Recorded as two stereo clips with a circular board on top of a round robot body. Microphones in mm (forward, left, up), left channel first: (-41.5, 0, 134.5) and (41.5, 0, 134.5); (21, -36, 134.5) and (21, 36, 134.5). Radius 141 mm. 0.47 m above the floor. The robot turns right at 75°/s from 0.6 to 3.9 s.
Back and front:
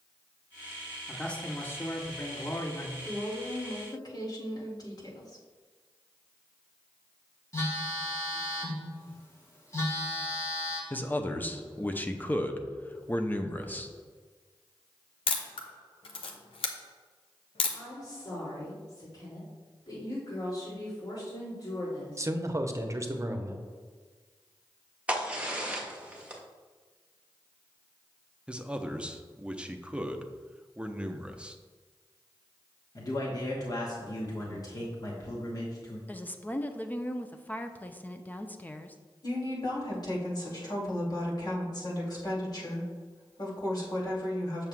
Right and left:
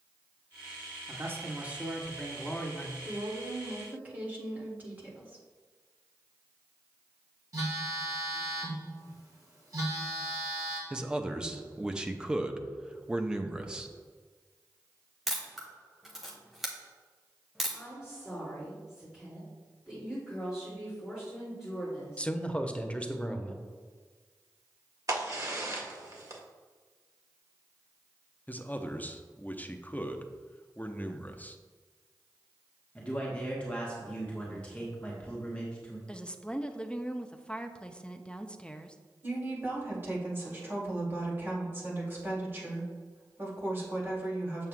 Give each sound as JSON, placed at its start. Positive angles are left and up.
{"t": 1.1, "sound": "a man speaking", "azimuth_deg": 95, "distance_m": 1.5}
{"t": 3.0, "sound": "a woman speaking", "azimuth_deg": 90, "distance_m": 1.9}
{"t": 7.5, "sound": "a phone buzzing", "azimuth_deg": 125, "distance_m": 2.0}
{"t": 10.9, "sound": "a man speaking", "azimuth_deg": 150, "distance_m": 0.8}
{"t": 15.3, "sound": "a camera shutter", "azimuth_deg": 180, "distance_m": 0.7}
{"t": 17.7, "sound": "a woman speaking", "azimuth_deg": 170, "distance_m": 2.5}
{"t": 22.2, "sound": "a man speaking", "azimuth_deg": -25, "distance_m": 0.9}
{"t": 25.1, "sound": "a crack", "azimuth_deg": 70, "distance_m": 1.7}
{"t": 28.5, "sound": "a man speaking", "azimuth_deg": -65, "distance_m": 0.8}
{"t": 33.0, "sound": "a man speaking", "azimuth_deg": -160, "distance_m": 1.4}
{"t": 36.1, "sound": "a woman speaking", "azimuth_deg": -145, "distance_m": 0.7}
{"t": 39.2, "sound": "a woman speaking", "azimuth_deg": 145, "distance_m": 2.5}